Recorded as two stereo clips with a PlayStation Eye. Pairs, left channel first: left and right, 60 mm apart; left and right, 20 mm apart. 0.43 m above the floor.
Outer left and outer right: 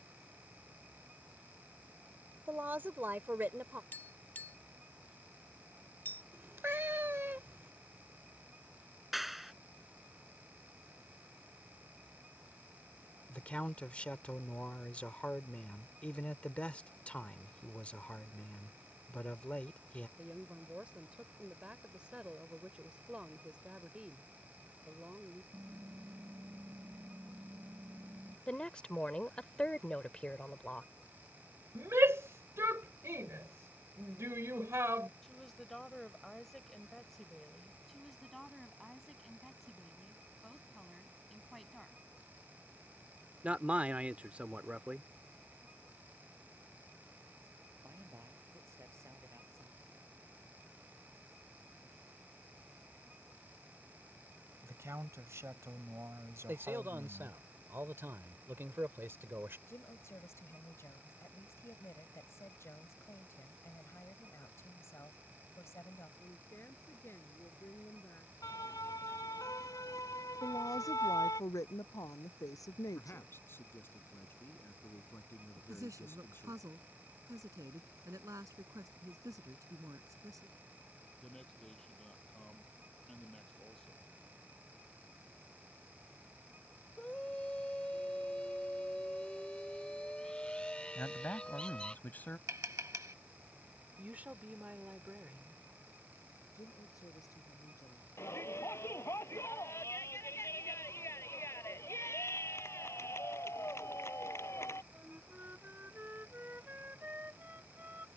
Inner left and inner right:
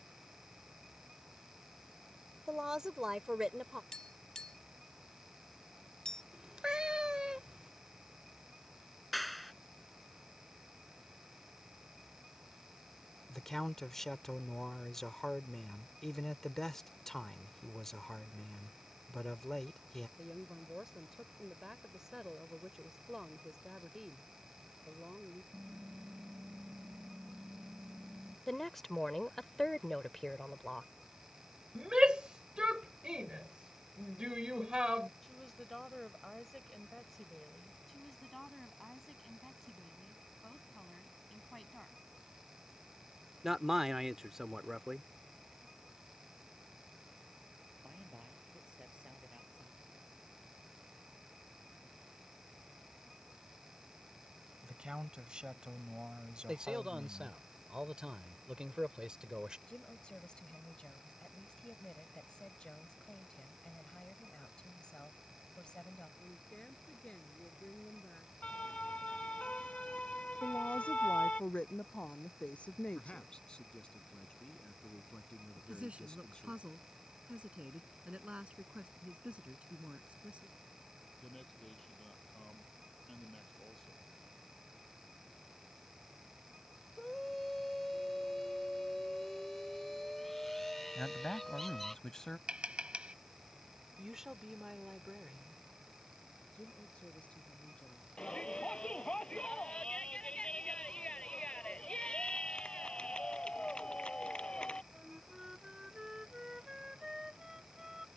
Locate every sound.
2.5 s a woman speaking: 35° right (ahead or behind)
3.9 s tapping: 35° left (ahead or behind)
6.3 s a cat meowing: 40° right (ahead or behind)
9.1 s a clap: centre (ahead or behind)
13.3 s a man speaking: 20° left (ahead or behind)
20.2 s a woman speaking: 25° right (ahead or behind)
25.5 s typing on a keyboard: 85° right
28.5 s a woman speaking: 15° left (ahead or behind)
31.8 s a shout: 50° right (ahead or behind)
35.2 s a woman speaking: 5° left (ahead or behind)
37.9 s a woman speaking: centre (ahead or behind)
43.4 s a man speaking: 25° right (ahead or behind)
47.8 s a man speaking: 55° right (ahead or behind)
54.6 s a man speaking: 50° right (ahead or behind)
56.5 s a man speaking: 40° right (ahead or behind)
59.7 s a woman speaking: 50° left (ahead or behind)
66.2 s a woman speaking: 45° left (ahead or behind)
68.4 s a siren: 85° left; by 71.4 s 80° left
70.4 s a woman speaking: 80° left
73.0 s a man speaking: 45° left (ahead or behind)
75.6 s a woman speaking: 75° right (ahead or behind)
81.2 s a man speaking: 10° left (ahead or behind)
87.0 s a scream: 15° left (ahead or behind)
91.0 s a man speaking: 30° left (ahead or behind)
92.5 s tapping: 60° right (ahead or behind)
94.0 s a woman speaking: 30° right (ahead or behind)
96.5 s a woman speaking: 75° left (ahead or behind)
98.2 s a shout: 50° left (ahead or behind)
104.9 s a flute: 30° right (ahead or behind)